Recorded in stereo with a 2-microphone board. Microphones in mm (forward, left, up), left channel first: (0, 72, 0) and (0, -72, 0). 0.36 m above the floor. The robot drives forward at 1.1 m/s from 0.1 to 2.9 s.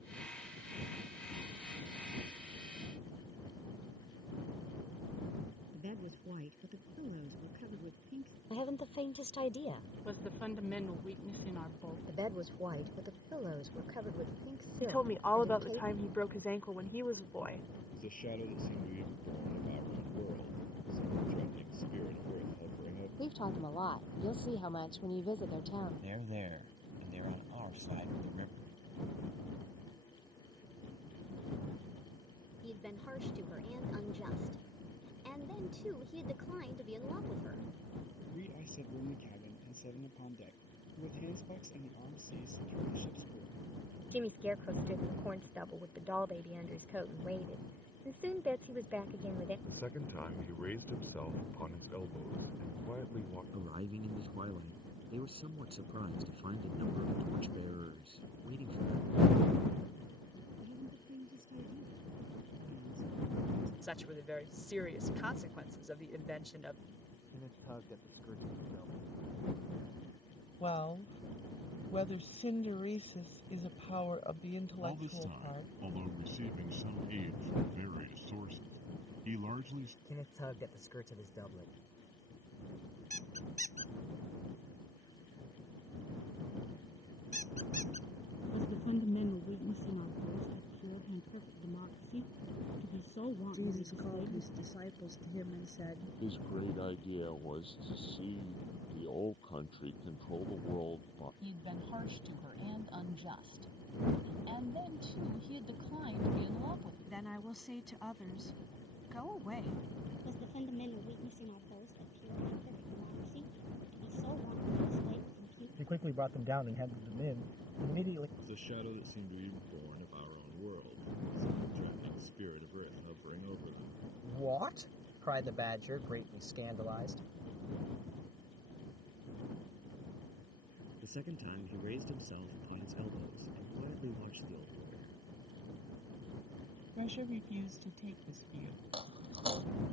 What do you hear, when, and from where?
5.7 s a woman speaking: 70° right (ahead or behind)
8.5 s a woman speaking: 40° left (ahead or behind)
10.1 s a woman speaking: 10° left (ahead or behind)
12.1 s a woman speaking: 30° right (ahead or behind)
14.8 s a woman speaking: 10° left (ahead or behind)
17.9 s a man speaking: 70° left (ahead or behind)
23.2 s a woman speaking: 35° left (ahead or behind)
26.0 s a man speaking: 60° right (ahead or behind)
32.6 s a woman speaking: centre (ahead or behind)
38.3 s a man speaking: 65° left (ahead or behind)
44.1 s a woman speaking: 10° right (ahead or behind)
49.7 s a man speaking: 10° left (ahead or behind)
53.5 s a man speaking: 45° right (ahead or behind)
60.6 s a woman speaking: 75° right (ahead or behind)
63.8 s a woman speaking: centre (ahead or behind)
67.3 s a man speaking: 10° left (ahead or behind)
70.6 s a woman speaking: 50° left (ahead or behind)
74.8 s a man speaking: 60° right (ahead or behind)
80.0 s a man speaking: 25° left (ahead or behind)
83.1 s a squeak: 65° right (ahead or behind)
88.5 s a woman speaking: 50° left (ahead or behind)
93.5 s a woman speaking: 25° left (ahead or behind)
96.2 s a man speaking: 40° left (ahead or behind)
101.4 s a woman speaking: 35° right (ahead or behind)
107.1 s a woman speaking: centre (ahead or behind)
110.2 s a woman speaking: 55° left (ahead or behind)
115.8 s a man speaking: 20° right (ahead or behind)
118.4 s a man speaking: 60° right (ahead or behind)
124.2 s a man speaking: 30° right (ahead or behind)
131.0 s a man speaking: 70° right (ahead or behind)
137.0 s a woman speaking: 60° right (ahead or behind)
138.9 s a dropped coin: 40° right (ahead or behind)